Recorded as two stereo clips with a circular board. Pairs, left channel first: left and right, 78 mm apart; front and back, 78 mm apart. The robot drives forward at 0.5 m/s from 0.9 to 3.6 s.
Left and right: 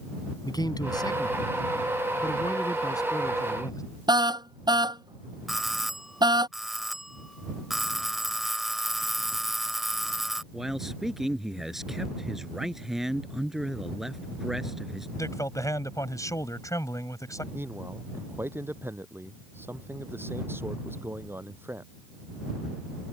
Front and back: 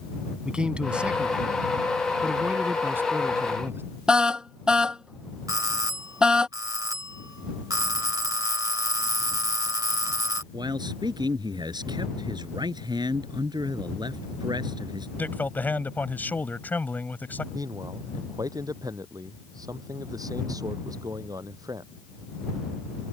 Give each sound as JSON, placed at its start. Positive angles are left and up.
{"t": 0.5, "sound": "a man speaking", "azimuth_deg": 105}
{"t": 4.1, "sound": "a car horn", "azimuth_deg": -100}
{"t": 5.5, "sound": "a doorbell", "azimuth_deg": -175}
{"t": 10.5, "sound": "a man speaking", "azimuth_deg": -175}
{"t": 15.2, "sound": "a man speaking", "azimuth_deg": 60}
{"t": 17.5, "sound": "a man speaking", "azimuth_deg": -150}